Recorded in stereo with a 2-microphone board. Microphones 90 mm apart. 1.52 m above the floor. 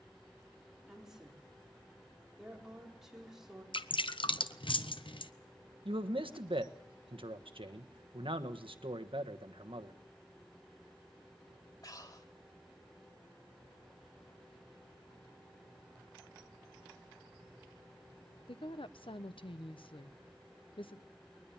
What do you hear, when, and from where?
0.9 s a woman speaking: 5° right (ahead or behind), 4.5 m
3.7 s dripping: 70° left (ahead or behind), 0.7 m
5.8 s a man speaking: 75° right (ahead or behind), 1.3 m
11.8 s breathing: 45° left (ahead or behind), 1.7 m
18.5 s a woman speaking: 75° left (ahead or behind), 0.8 m